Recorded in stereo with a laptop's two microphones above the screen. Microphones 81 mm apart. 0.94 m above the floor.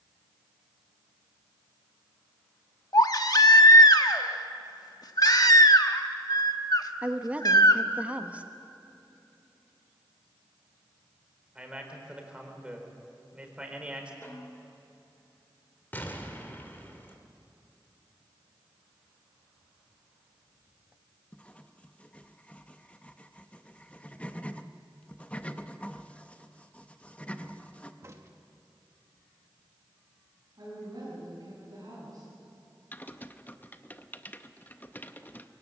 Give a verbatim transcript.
I would rather have kept the house. I'm acting for the common good. And if by any accident... I would rather have kept the house.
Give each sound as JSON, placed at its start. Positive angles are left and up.
{"t": 2.9, "sound": "a baby crying", "side_deg": 50, "distance_m": 1.1}
{"t": 7.0, "sound": "a woman speaking", "side_deg": -20, "distance_m": 1.4}
{"t": 11.6, "sound": "a man speaking", "side_deg": -15, "distance_m": 4.0}
{"t": 14.2, "sound": "a snare drum", "side_deg": 30, "distance_m": 1.6}
{"t": 15.9, "sound": "an explosion", "side_deg": 25, "distance_m": 2.0}
{"t": 21.3, "sound": "writing", "side_deg": 15, "distance_m": 0.5}
{"t": 28.0, "sound": "a crack", "side_deg": -35, "distance_m": 1.1}
{"t": 30.6, "sound": "a woman speaking", "side_deg": -50, "distance_m": 7.5}
{"t": 32.9, "sound": "typing on a keyboard", "side_deg": 25, "distance_m": 0.5}